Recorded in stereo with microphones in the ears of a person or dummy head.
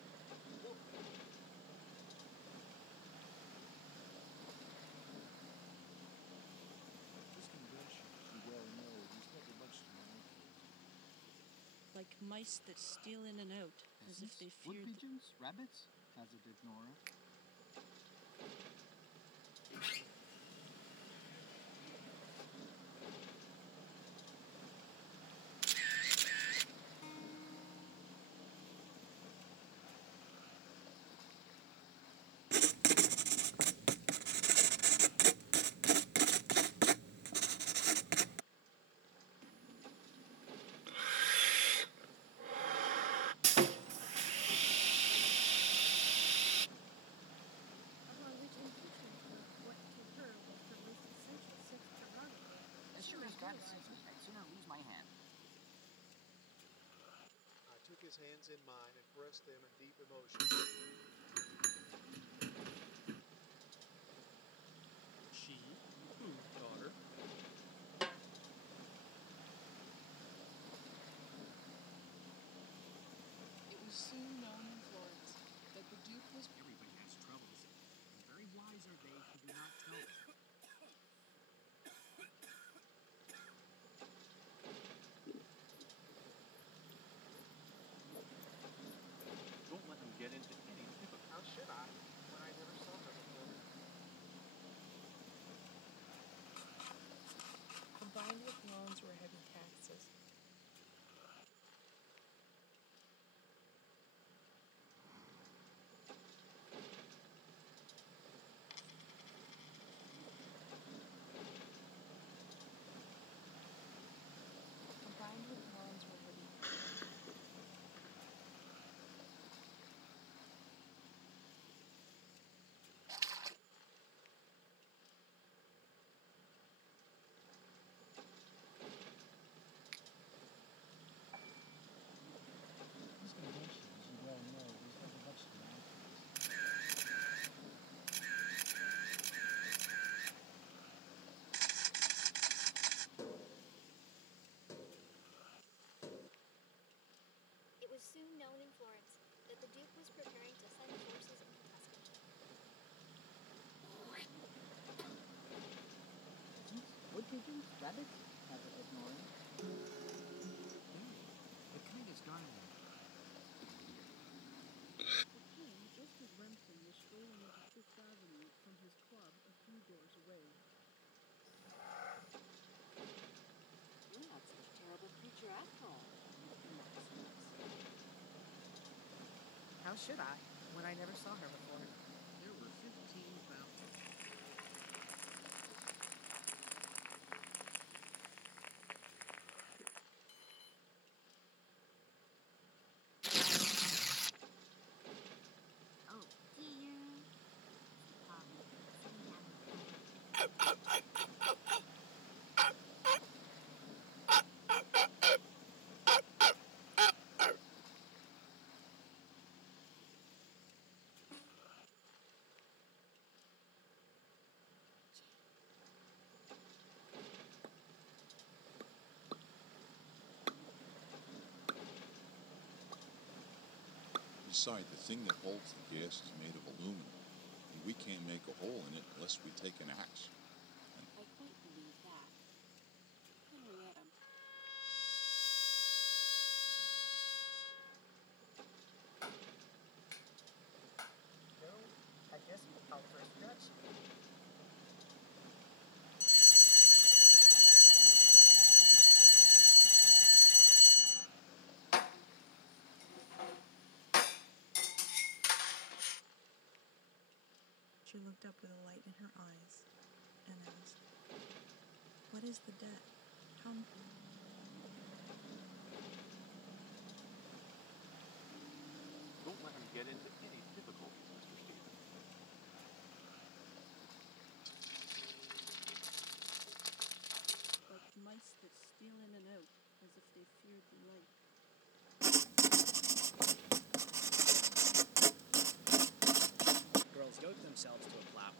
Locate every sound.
0.6 s a shout: 35° left (ahead or behind)
7.3 s a man speaking: 55° left (ahead or behind)
11.9 s a woman speaking: 50° right (ahead or behind)
14.0 s a man speaking: 30° left (ahead or behind)
17.1 s a finger snap: 55° right (ahead or behind)
19.7 s a sliding door: 60° left (ahead or behind)
25.6 s a camera shutter: 65° right (ahead or behind)
27.0 s a guitar: 45° left (ahead or behind)
32.5 s writing: 55° right (ahead or behind)
39.4 s breathing: 50° right (ahead or behind)
43.4 s sawing: 40° right (ahead or behind)
48.1 s a woman speaking: 80° right
53.0 s a man speaking: 25° right (ahead or behind)
57.6 s a man speaking: 25° left (ahead or behind)
60.3 s a bell: 60° right (ahead or behind)
65.3 s a woman speaking: 85° left
68.0 s a snare drum: 5° right (ahead or behind)
73.7 s a woman speaking: 30° left (ahead or behind)
76.6 s a man speaking: 85° left
79.5 s a cough: 50° right (ahead or behind)
85.3 s scissors: 65° left (ahead or behind)
89.7 s a man speaking: 5° right (ahead or behind)
91.3 s a man speaking: 10° left (ahead or behind)
96.6 s scissors: 45° left (ahead or behind)
98.0 s a woman speaking: 55° left (ahead or behind)
104.7 s a whoosh: 20° right (ahead or behind)
108.7 s a dropped coin: 45° left (ahead or behind)
115.0 s a woman speaking: 20° left (ahead or behind)
116.6 s breaking glass: 15° left (ahead or behind)
123.1 s a splash: 20° right (ahead or behind)
129.9 s a finger snap: 60° right (ahead or behind)
131.3 s a piano: 25° right (ahead or behind)
133.2 s a man speaking: 35° left (ahead or behind)
136.3 s a camera shutter: 65° right (ahead or behind)
143.2 s tapping: 15° left (ahead or behind)
147.8 s a woman speaking: 45° left (ahead or behind)
153.8 s throat clearing: 10° left (ahead or behind)
156.6 s a man speaking: 25° left (ahead or behind)
159.6 s a guitar: 40° right (ahead or behind)
160.9 s a man speaking: 85° left
163.6 s breathing: 45° left (ahead or behind)
165.3 s a woman speaking: 35° left (ahead or behind)
171.4 s a cat meowing: 55° left (ahead or behind)
174.1 s a woman speaking: 40° left (ahead or behind)
179.8 s a man speaking: 60° left (ahead or behind)
182.4 s a man speaking: 55° left (ahead or behind)
183.8 s frying: 10° left (ahead or behind)
190.1 s cutlery clinking: 45° left (ahead or behind)
193.2 s tearing paper: centre (ahead or behind)
196.1 s a woman speaking: 10° right (ahead or behind)
200.3 s a dog barking: 45° right (ahead or behind)
211.3 s a snare drum: 15° left (ahead or behind)
215.1 s whispering: 75° right (ahead or behind)
217.6 s a pop: 40° right (ahead or behind)
224.5 s a man speaking: 30° right (ahead or behind)
231.2 s a woman speaking: 35° right (ahead or behind)
234.2 s a trumpet: 35° left (ahead or behind)
239.2 s a clap: 20° left (ahead or behind)
241.6 s a man speaking: 25° left (ahead or behind)
246.2 s a fire alarm: 15° left (ahead or behind)
251.9 s dishes clattering: 60° left (ahead or behind)
258.1 s a woman speaking: 75° right (ahead or behind)
263.9 s typing on a keyboard: 20° left (ahead or behind)
269.4 s a man speaking: 25° left (ahead or behind)
274.6 s frying: 20° left (ahead or behind)
277.9 s a woman speaking: 85° left
282.2 s writing: 20° right (ahead or behind)
287.1 s a man speaking: 70° right (ahead or behind)